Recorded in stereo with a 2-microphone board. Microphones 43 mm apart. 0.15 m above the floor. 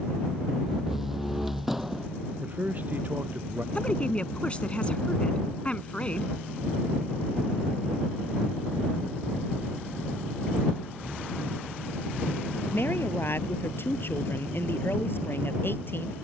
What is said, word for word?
At first, he talked of what... Somebody gave me a push that has hurt it. I'm afraid. Mary arrived with her two children in the early spring of eighteen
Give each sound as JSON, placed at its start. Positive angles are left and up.
{"t": 0.6, "sound": "a door slam", "side_deg": -5}
{"t": 2.4, "sound": "a man speaking", "side_deg": -40}
{"t": 3.8, "sound": "a woman speaking", "side_deg": 25}
{"t": 12.7, "sound": "a woman speaking", "side_deg": 60}